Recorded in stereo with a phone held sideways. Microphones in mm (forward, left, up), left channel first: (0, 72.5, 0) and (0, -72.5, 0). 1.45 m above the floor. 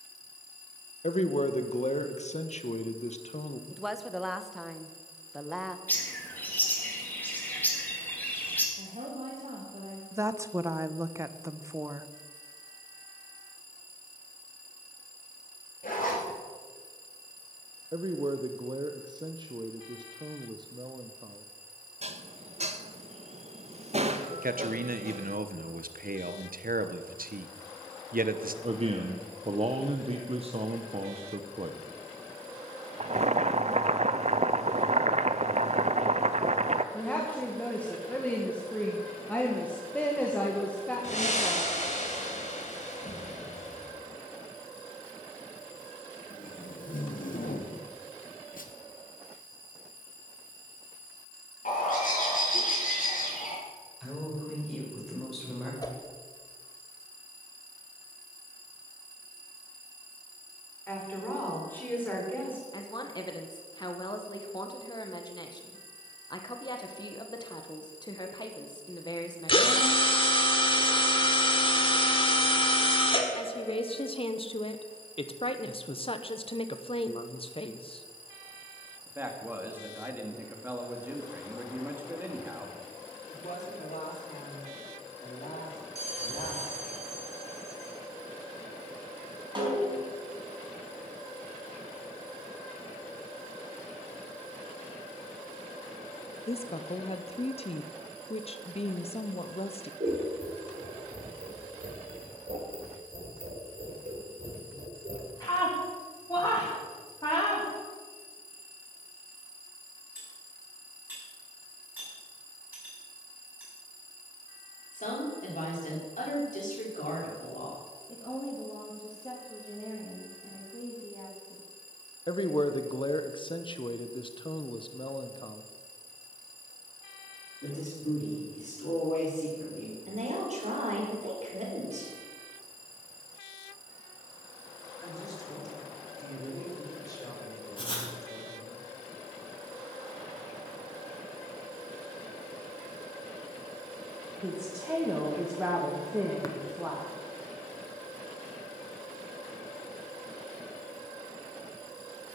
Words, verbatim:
Everywhere the glare accentuated this tone. It was for the last time. The last. I held my tongue, but I... That's what I look at them for. Everywhere the glare accentuated this toneless melancholy. Katerina Ivanovna was pale and terribly fatigued. Yet at this... Again, a long and deeply solemn pause took place. Perhaps you've noticed that early in the spring, I am as thin as I was fat in the fall. After all, she is our guest. As one evidence how Wellesley haunted her imagination, I copy out a few of the titles to her papers in the various magazines. As he raised his hands to it, its brightness was such as to make a flame on his face. The fact was that I didn't think a fellow with gym training would be much good anyhow. It wasn't the last time. The last, the last. This couple had three teeth, which, being somewhat rusty, ah! Why? Ah! Some advised an utter disregard of the law. It only belongs to septuagenarians and ecclesiastics. Everywhere the glare accentuated this toneless melancholy. With this booty, he stole away secretly. And they all tried, but they couldn't. I just told her, do you really think it's shopping for me? Its tail is rather thin and flat.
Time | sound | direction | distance
1.0 | a man speaking | 55° left (ahead or behind) | 1.0 m
3.7 | a woman speaking | centre (ahead or behind) | 1.0 m
5.9 | a bird | 15° left (ahead or behind) | 1.9 m
8.8 | a woman speaking | 50° right (ahead or behind) | 2 m
10.1 | a woman speaking | 20° right (ahead or behind) | 0.7 m
15.8 | a zipper | 75° left (ahead or behind) | 4 m
17.9 | a man speaking | 30° right (ahead or behind) | 0.6 m
22.0 | dishes clattering | 50° right (ahead or behind) | 0.9 m
24.4 | a man speaking | 85° right | 0.8 m
28.6 | a man speaking | 45° right (ahead or behind) | 0.8 m
33.0 | boiling | 50° right (ahead or behind) | 0.5 m
36.9 | a woman speaking | 10° left (ahead or behind) | 1.6 m
41.0 | breathing | 55° left (ahead or behind) | 2.5 m
46.3 | tape being pulled | 75° left (ahead or behind) | 1.0 m
51.6 | a bird | 70° left (ahead or behind) | 5.5 m
54.0 | a man speaking | centre (ahead or behind) | 7 m
55.8 | a whoosh | 25° left (ahead or behind) | 1.4 m
60.9 | a woman speaking | 15° left (ahead or behind) | 4 m
62.7 | a woman speaking | 30° left (ahead or behind) | 1.5 m
69.5 | a drill | 40° left (ahead or behind) | 1.7 m
73.3 | a woman speaking | 40° left (ahead or behind) | 0.9 m
79.1 | a man speaking | 15° right (ahead or behind) | 2.0 m
83.3 | a woman speaking | 55° left (ahead or behind) | 4 m
86.0 | a bell | 50° right (ahead or behind) | 2.5 m
89.5 | a snare drum | 35° right (ahead or behind) | 5.5 m
96.5 | a woman speaking | 45° left (ahead or behind) | 0.6 m
100.0 | scissors | 60° right (ahead or behind) | 3 m
105.4 | a scream | 25° left (ahead or behind) | 2.5 m
110.2 | cutlery clinking | 10° right (ahead or behind) | 7 m
114.9 | a woman speaking | 65° left (ahead or behind) | 4 m
118.1 | a woman speaking | 30° left (ahead or behind) | 3 m
122.3 | a man speaking | 35° left (ahead or behind) | 1.0 m
127.6 | a man speaking | 60° left (ahead or behind) | 5 m
130.0 | a woman speaking | 55° right (ahead or behind) | 4.5 m
135.0 | a man speaking | 25° left (ahead or behind) | 5 m
137.8 | writing | 35° left (ahead or behind) | 4 m
144.4 | a woman speaking | 10° right (ahead or behind) | 1.9 m
146.4 | tapping | 25° left (ahead or behind) | 1.4 m